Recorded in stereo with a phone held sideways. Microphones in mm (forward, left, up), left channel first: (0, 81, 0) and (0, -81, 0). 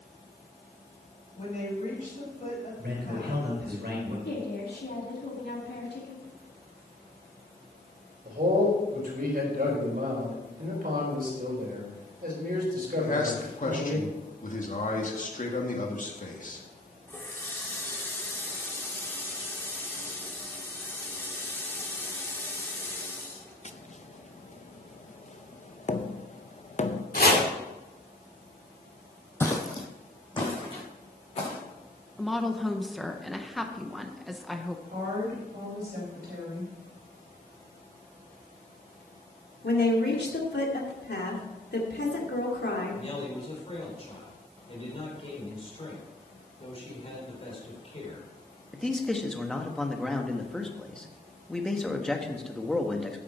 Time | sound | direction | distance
1.4 | a woman speaking | 50° left (ahead or behind) | 6 m
2.8 | a man speaking | 70° right (ahead or behind) | 4 m
4.2 | a woman speaking | 70° left (ahead or behind) | 2.5 m
8.2 | a man speaking | 60° right (ahead or behind) | 4 m
13.0 | a man speaking | 50° left (ahead or behind) | 1.7 m
17.1 | a running tap | 15° left (ahead or behind) | 1.8 m
23.6 | tapping | 40° left (ahead or behind) | 0.7 m
27.1 | chopping | 65° left (ahead or behind) | 2.5 m
29.4 | footsteps | 15° left (ahead or behind) | 1.5 m
32.2 | a woman speaking | centre (ahead or behind) | 0.8 m
34.9 | a woman speaking | 65° right (ahead or behind) | 4 m
39.6 | a woman speaking | 75° left (ahead or behind) | 2 m
43.0 | a man speaking | 35° left (ahead or behind) | 3.5 m
48.7 | a man speaking | 5° left (ahead or behind) | 1.2 m